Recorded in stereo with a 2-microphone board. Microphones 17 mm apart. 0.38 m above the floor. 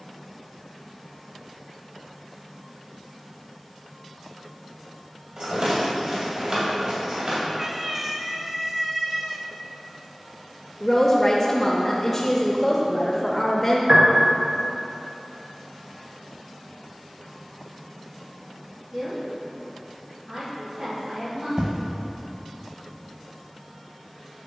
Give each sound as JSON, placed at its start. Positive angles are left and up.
{"t": 5.4, "sound": "a rattle", "side_deg": -55, "distance_m": 2.5}
{"t": 7.5, "sound": "a cat meowing", "side_deg": -20, "distance_m": 0.7}
{"t": 10.8, "sound": "a woman speaking", "side_deg": 20, "distance_m": 0.9}
{"t": 13.9, "sound": "a piano", "side_deg": -65, "distance_m": 1.4}
{"t": 18.9, "sound": "a woman speaking", "side_deg": -60, "distance_m": 2.5}
{"t": 21.6, "sound": "an explosion", "side_deg": -65, "distance_m": 1.0}